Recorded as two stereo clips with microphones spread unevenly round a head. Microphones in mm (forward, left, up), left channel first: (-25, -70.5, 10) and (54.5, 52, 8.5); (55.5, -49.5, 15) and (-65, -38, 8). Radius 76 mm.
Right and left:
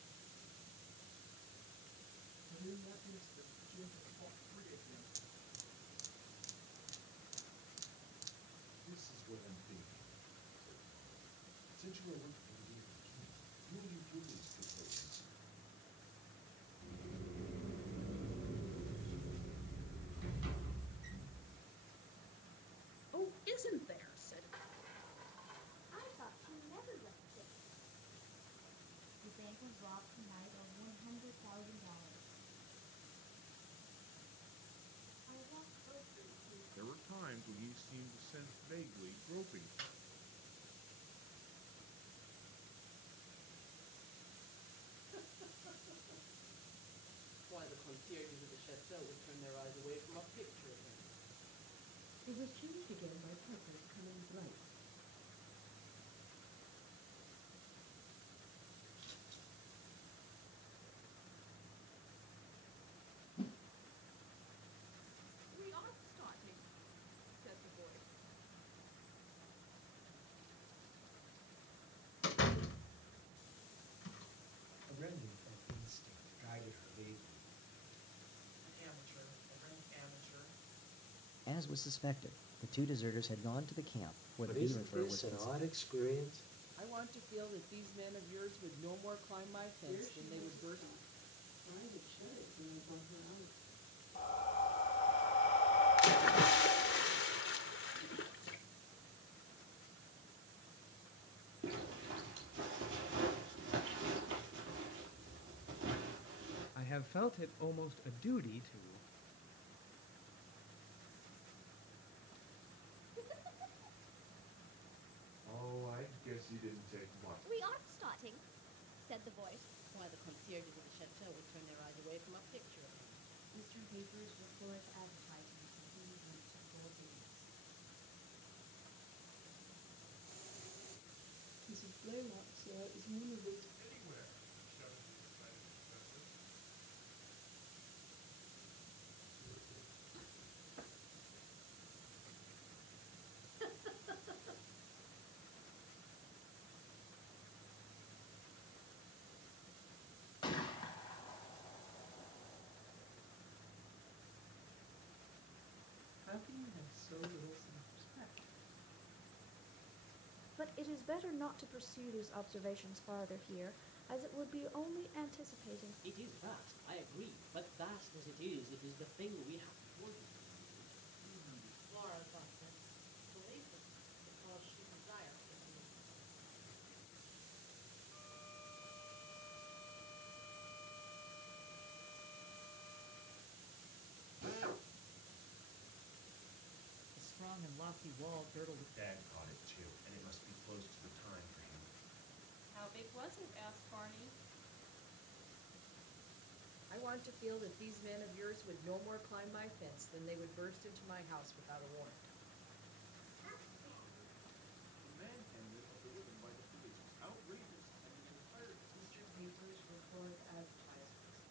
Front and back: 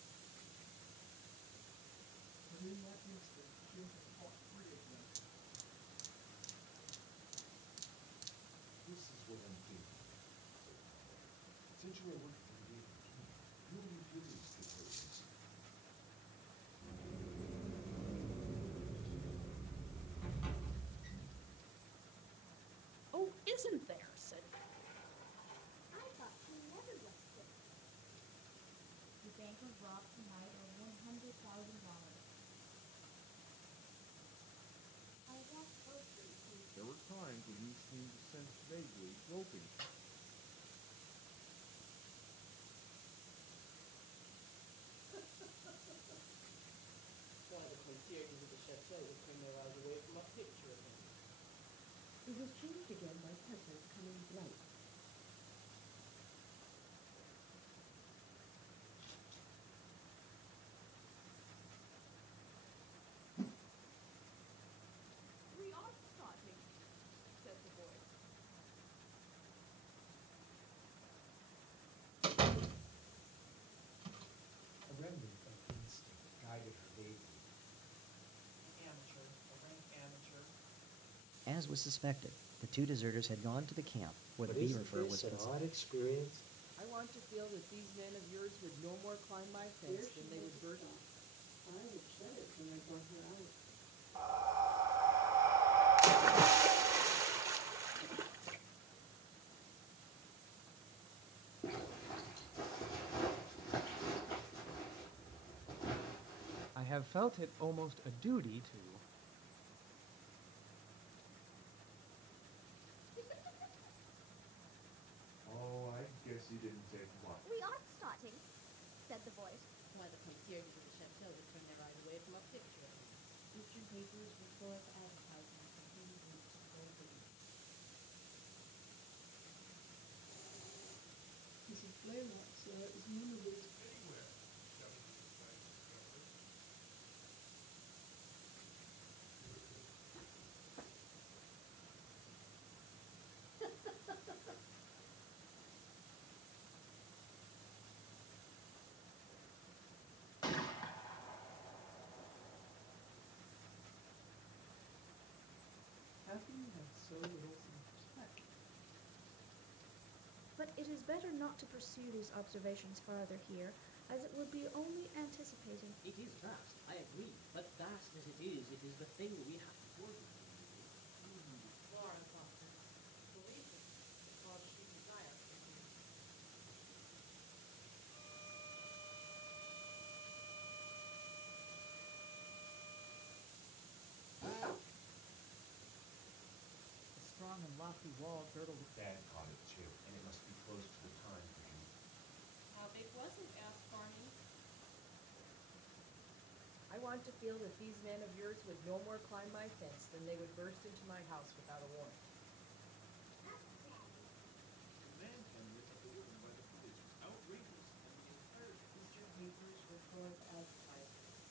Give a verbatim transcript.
This is what I'm thinking. Since you are working for the Daily King, you'll need Williams to play this. Oh, isn't there? Said I thought he never left it. The bank was robbed tonight of one hundred thousand dollars. I won't go see. There were times when he seemed to sense vaguely groping. Why, the concierges at the chateau would turn their eyes away from a picture of him. It was changed again by President Cummings' light. We are starting, said the voice. A remnant of instinct guided her vaguely. An amateur, a rank amateur. As was suspected, the two deserters had gone to the camp where but the beaver fur was an odd experience. I want to feel that these men of yours would no more climb my fence than they would burst. I would shut it when I brought her out. I have felt it almost a duty to. Oh, I guess he didn't take much. We are starting, said the voice. Why, the concierges at the chateau would turn their eyes away from a picture of him. Eastern papers were full of advertisements of easy routes to the gold diggings. It's a flare-lock, sir. It's one of those... Anywhere, shouted the excited professor. How can you have so little self-respect? But it is better not to pursue these observations farther here, as it would be only anticipating. It is vast, I agree, but vast as it is, it is the thing we have before the Twin Needles. Mm-hmm. More about this. Believe it, because she desires to believe. A strong and lofty wall girdled... Dad caught it too, and it must be close to the time for him. How big was it? Asked Barney. I want to feel that these men of yours would no more climb my fence than they would burst into my house without a warrant. Upsetting. The manhandling of the women by the police was outrageous, and the entire... Eastern papers were full of advertisements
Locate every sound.
2.5 s a woman speaking: 75° left, 9 m
5.2 s dripping: 120° left, 0.5 m
8.8 s a man speaking: 40° left, 4.5 m
14.2 s a dropped coin: 60° left, 4.5 m
16.8 s a sliding door: 80° left, 6 m
23.1 s a woman speaking: 155° right, 0.8 m
24.5 s a rattle: 30° right, 3 m
25.9 s a woman speaking: 35° right, 2 m
29.2 s a woman speaking: 105° left, 1.7 m
35.3 s a woman speaking: 70° left, 9 m
36.8 s a man speaking: 65° left, 0.8 m
39.8 s a snare drum: 70° left, 9.5 m
45.0 s laughter: 80° left, 2.5 m
47.5 s a woman speaking: 40° right, 3 m
52.3 s a woman speaking: 80° left, 1.1 m
59.0 s scissors: 45° left, 8.5 m
63.4 s a whoosh: 70° right, 0.7 m
65.5 s a woman speaking: 85° left, 0.9 m
72.2 s a door slam: 140° right, 1.1 m
74.9 s a man speaking: 65° left, 3.5 m
78.6 s a man speaking: 50° left, 5.5 m
81.5 s a man speaking: 170° right, 0.5 m
84.5 s a man speaking: 35° right, 3.5 m
86.8 s a woman speaking: 115° left, 0.8 m
89.9 s a woman speaking: 50° left, 9 m
94.2 s breathing: 130° right, 1.2 m
96.0 s a splash: 120° right, 1.3 m
101.6 s a zipper: 60° left, 6 m
106.8 s a man speaking: 135° right, 0.5 m
113.2 s a giggle: 5° right, 1.5 m
115.5 s a man speaking: 40° left, 3 m
117.5 s a woman speaking: 105° left, 0.5 m
119.9 s a woman speaking: 20° left, 1.2 m
123.5 s a woman speaking: 45° left, 1.5 m
130.2 s a hiss: 35° left, 6.5 m
131.7 s a woman speaking: 5° left, 2.5 m
133.8 s a man speaking: 35° left, 5 m
139.4 s footsteps: 100° left, 2 m; by 141.3 s 30° left, 3 m
143.6 s laughter: 70° left, 3.5 m
150.4 s a gunshot: 65° right, 1.6 m
156.3 s a woman speaking: 50° left, 3 m
158.4 s a finger snap: 5° right, 1.0 m
160.6 s a woman speaking: 145° left, 0.8 m
166.0 s a man speaking: 15° left, 2 m
169.8 s a man speaking: 60° left, 8 m
171.9 s a man speaking: 20° left, 5 m
178.1 s a violin: 50° right, 3 m
184.4 s a drill: 75° left, 9.5 m
187.2 s a man speaking: 100° left, 0.6 m
188.9 s a man speaking: 60° left, 4 m
192.7 s a woman speaking: 30° right, 3 m
196.9 s a woman speaking: 95° left, 1.5 m
203.4 s a child speaking: 50° left, 4.5 m
205.0 s a man speaking: 15° right, 3 m
208.9 s a woman speaking: 60° left, 6 m